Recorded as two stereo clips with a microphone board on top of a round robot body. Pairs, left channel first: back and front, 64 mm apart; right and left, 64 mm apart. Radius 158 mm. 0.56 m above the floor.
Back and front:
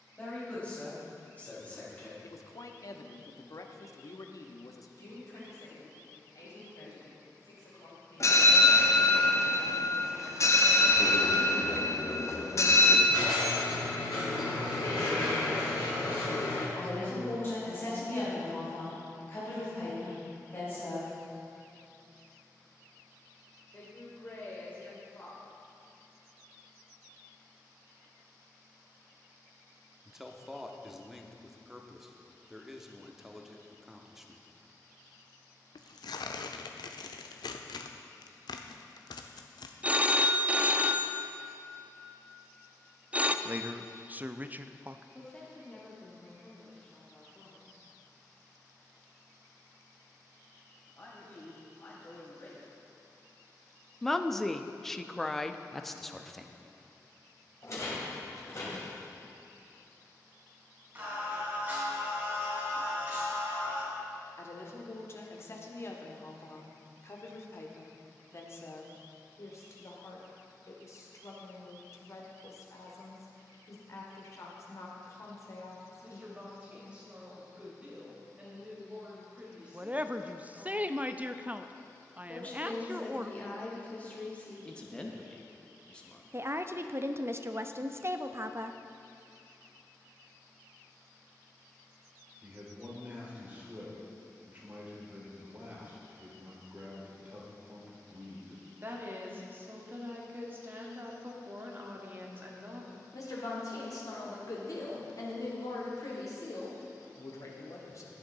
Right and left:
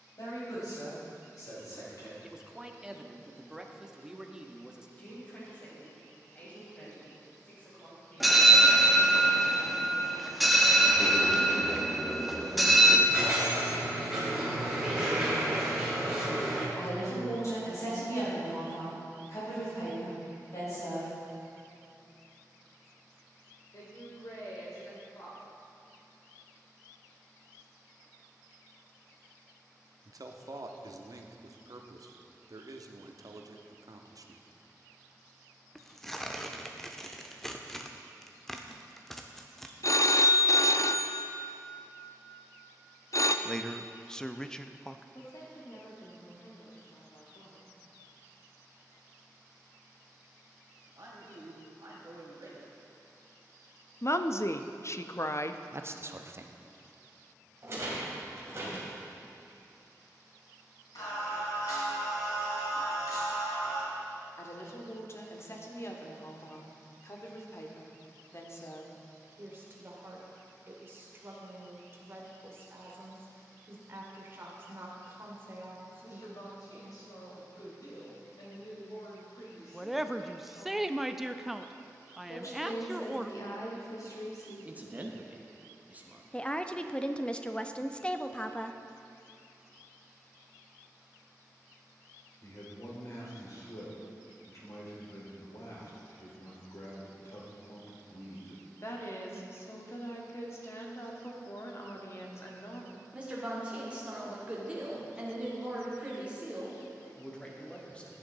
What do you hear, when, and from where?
0.2 s a man speaking: 110° right, 4 m; by 2.1 s 115° right, 6 m
2.2 s a man speaking: 170° left, 1.2 m
5.0 s a woman speaking: 155° right, 5 m
8.2 s a bell: straight behind, 1.3 m
13.1 s a squeak: 170° left, 3.5 m
16.8 s a woman speaking: 125° right, 3.5 m
23.7 s a woman speaking: 120° right, 2.5 m
30.1 s a man speaking: 85° left, 1.2 m
35.8 s tearing paper: 175° right, 0.5 m
39.8 s a phone ringing: 65° right, 0.6 m
43.5 s a man speaking: 20° right, 0.7 m
45.1 s a woman speaking: 105° right, 2 m
50.9 s a man speaking: 130° left, 4.5 m
54.0 s a woman speaking: 95° right, 0.7 m
55.7 s a man speaking: 95° left, 1.0 m
57.6 s a rattle: 140° left, 3 m
61.0 s singing: 65° right, 3 m
64.4 s a woman speaking: 135° right, 1.6 m
69.3 s a woman speaking: 145° left, 2.5 m
76.0 s a woman speaking: 70° right, 3.5 m
79.7 s a woman speaking: 10° left, 0.7 m
82.3 s a woman speaking: 115° right, 3 m
84.7 s a man speaking: 120° left, 1.4 m
86.3 s a woman speaking: 20° right, 0.8 m
92.4 s a man speaking: 65° right, 3.5 m
98.8 s a woman speaking: 55° right, 2.0 m
103.1 s a woman speaking: 160° left, 3 m
107.2 s a man speaking: 160° right, 2 m